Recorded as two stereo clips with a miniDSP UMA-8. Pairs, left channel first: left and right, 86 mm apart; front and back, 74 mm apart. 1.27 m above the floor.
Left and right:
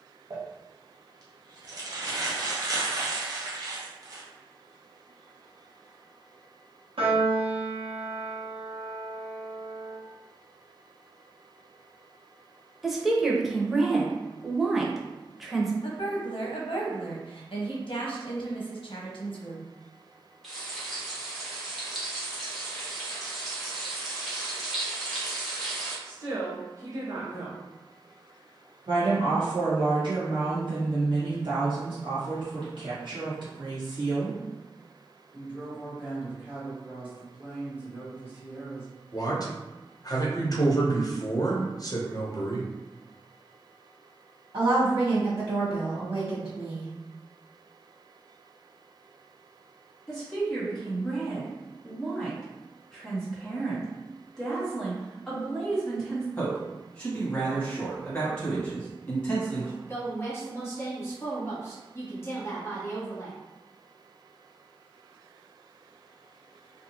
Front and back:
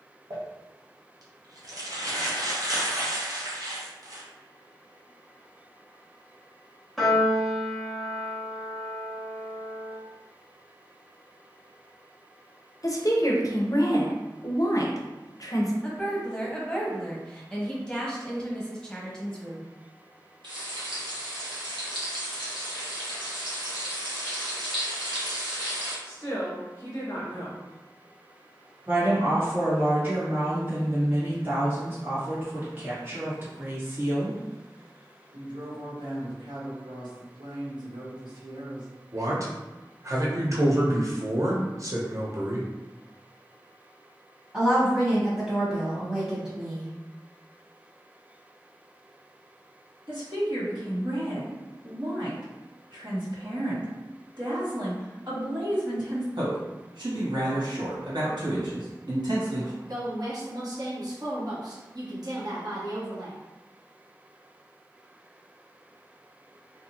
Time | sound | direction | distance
0.3 | crumpling | 140° right | 0.7 m
7.0 | a piano | 90° right | 0.7 m
12.8 | a woman speaking | 5° right | 0.5 m
15.8 | a woman speaking | 80° left | 0.8 m
20.4 | frying | 175° left | 0.9 m
26.1 | a woman speaking | 40° right | 0.7 m
28.9 | a woman speaking | 120° right | 1.6 m
35.3 | a woman speaking | 165° right | 1.5 m
39.1 | a man speaking | 135° left | 0.7 m
44.5 | a woman speaking | 105° right | 1.3 m
50.1 | a woman speaking | 175° left | 1.5 m
56.4 | a man speaking | 165° left | 1.2 m
59.8 | a woman speaking | 150° left | 1.0 m